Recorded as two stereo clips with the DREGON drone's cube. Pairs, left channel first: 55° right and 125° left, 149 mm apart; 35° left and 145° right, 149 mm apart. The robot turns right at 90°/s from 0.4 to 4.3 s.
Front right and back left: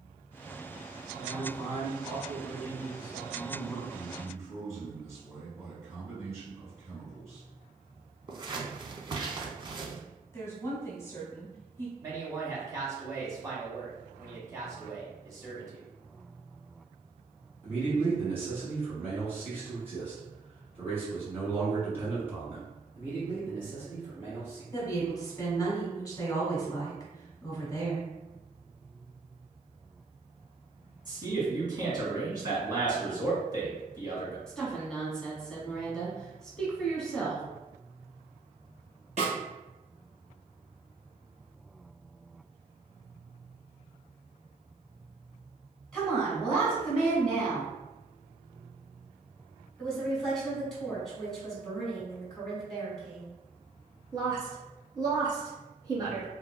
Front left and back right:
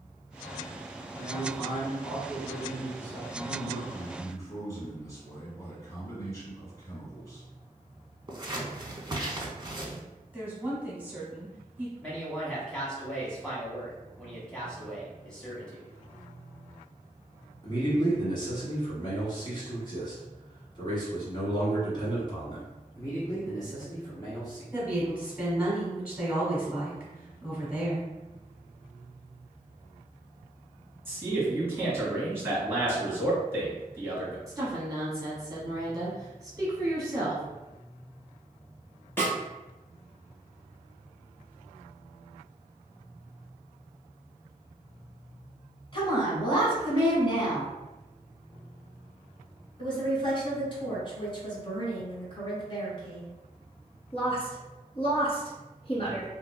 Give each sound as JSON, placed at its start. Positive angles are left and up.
{"t": 1.2, "sound": "a man speaking", "azimuth_deg": -90, "distance_m": 1.5}
{"t": 3.3, "sound": "a man speaking", "azimuth_deg": -10, "distance_m": 1.8}
{"t": 8.3, "sound": "scissors", "azimuth_deg": 170, "distance_m": 0.6}
{"t": 10.3, "sound": "a woman speaking", "azimuth_deg": -90, "distance_m": 1.3}
{"t": 12.0, "sound": "a man speaking", "azimuth_deg": 110, "distance_m": 1.1}
{"t": 17.6, "sound": "a man speaking", "azimuth_deg": 60, "distance_m": 1.6}
{"t": 22.9, "sound": "a man speaking", "azimuth_deg": 65, "distance_m": 1.3}
{"t": 24.7, "sound": "a woman speaking", "azimuth_deg": -80, "distance_m": 1.1}
{"t": 31.1, "sound": "a man speaking", "azimuth_deg": 155, "distance_m": 1.9}
{"t": 34.5, "sound": "a woman speaking", "azimuth_deg": -135, "distance_m": 1.2}
{"t": 39.2, "sound": "a snare drum", "azimuth_deg": 110, "distance_m": 1.3}
{"t": 45.9, "sound": "a woman speaking", "azimuth_deg": 25, "distance_m": 1.6}
{"t": 49.8, "sound": "a woman speaking", "azimuth_deg": 30, "distance_m": 1.7}
{"t": 54.1, "sound": "a woman speaking", "azimuth_deg": 70, "distance_m": 1.6}